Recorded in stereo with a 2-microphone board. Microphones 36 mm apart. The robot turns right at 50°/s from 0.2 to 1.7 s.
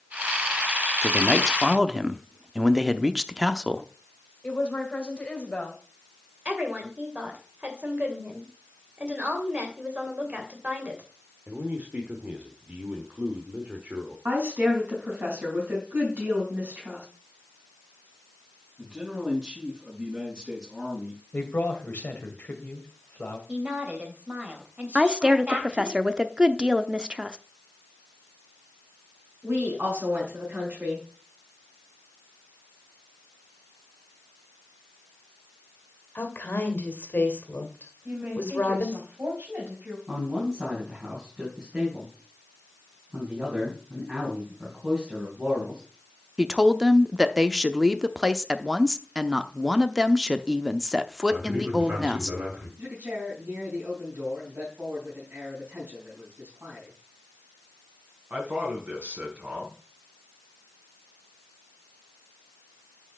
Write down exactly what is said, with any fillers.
So the knights followed him, and when they had reached the castle... It was my present to Isabel. Everyone, he thought, had some good in him, and in all he met he was on the lookout to find it. And when you speak of music, do you include literature? I stared at the professor with a good deal of mistrust. The General-in-Chief of the United States Army... They brought or sent her tribute, flowers. He nodded and smiled. And I stared at the professor with a good deal of mistrust. We also went to the country. How kind his face looked. You may was think Robin fortunate if you're... On one side of the house stood the stable. On the other, an alley or cloister of laurels. He told them that they should leave the place at once, and not one of them should even set foot in the old nest. He took a chair near the open door and bent forward with an air of attention that was disquieting. I thought of this, said Tom.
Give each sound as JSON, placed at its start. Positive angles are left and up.
{"t": 1.0, "sound": "a man speaking", "side_deg": -10, "distance_m": 0.6}
{"t": 4.4, "sound": "a woman speaking", "side_deg": 30, "distance_m": 2.5}
{"t": 6.5, "sound": "a woman speaking", "side_deg": -50, "distance_m": 2.5}
{"t": 11.5, "sound": "a man speaking", "side_deg": -50, "distance_m": 1.3}
{"t": 14.2, "sound": "a woman speaking", "side_deg": -65, "distance_m": 4.5}
{"t": 18.8, "sound": "a man speaking", "side_deg": -40, "distance_m": 5.5}
{"t": 21.3, "sound": "a man speaking", "side_deg": 45, "distance_m": 2.5}
{"t": 23.5, "sound": "a woman speaking", "side_deg": -45, "distance_m": 2.5}
{"t": 24.9, "sound": "a woman speaking", "side_deg": -25, "distance_m": 0.7}
{"t": 29.4, "sound": "a woman speaking", "side_deg": -65, "distance_m": 5.5}
{"t": 36.1, "sound": "a woman speaking", "side_deg": 65, "distance_m": 2.0}
{"t": 38.0, "sound": "a woman speaking", "side_deg": -75, "distance_m": 4.0}
{"t": 40.1, "sound": "a man speaking", "side_deg": -40, "distance_m": 4.0}
{"t": 46.4, "sound": "a woman speaking", "side_deg": -20, "distance_m": 0.7}
{"t": 51.3, "sound": "a man speaking", "side_deg": -65, "distance_m": 6.0}
{"t": 52.8, "sound": "a man speaking", "side_deg": -65, "distance_m": 4.5}
{"t": 58.3, "sound": "a man speaking", "side_deg": -45, "distance_m": 4.0}